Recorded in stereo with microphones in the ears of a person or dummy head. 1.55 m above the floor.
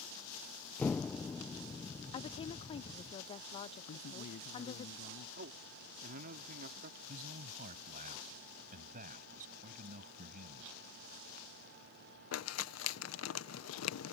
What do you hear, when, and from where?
0.8 s an explosion: 10° left (ahead or behind)
2.1 s a woman speaking: 35° left (ahead or behind)
3.9 s a man speaking: 55° left (ahead or behind)
5.4 s a man speaking: 50° right (ahead or behind)
7.1 s a man speaking: 50° right (ahead or behind)
12.3 s crumpling: 80° left